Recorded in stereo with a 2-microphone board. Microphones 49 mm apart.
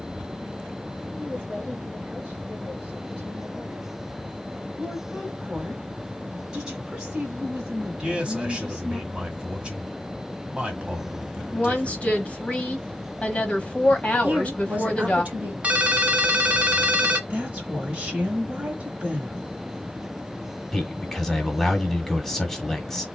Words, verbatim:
He was ready for the coach to give those fifteen minutes. Was good for it. Did you perceive who was in the Yes, I should have made my fortune. My problem. One stood three, another four hours Here before the doctor. That's why she invited them. Hey, because I have allowed you to go to such lengths.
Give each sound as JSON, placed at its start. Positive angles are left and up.
{"t": 1.2, "sound": "a woman speaking", "side_deg": -25, "distance_m": 2.0}
{"t": 4.8, "sound": "a woman speaking", "side_deg": -15, "distance_m": 1.8}
{"t": 8.0, "sound": "a man speaking", "side_deg": -20, "distance_m": 1.4}
{"t": 11.5, "sound": "a woman speaking", "side_deg": 25, "distance_m": 1.0}
{"t": 14.2, "sound": "a woman speaking", "side_deg": -30, "distance_m": 1.1}
{"t": 15.6, "sound": "a ringtone", "side_deg": -25, "distance_m": 0.7}
{"t": 17.3, "sound": "a woman speaking", "side_deg": -20, "distance_m": 1.1}
{"t": 20.7, "sound": "a man speaking", "side_deg": 10, "distance_m": 1.2}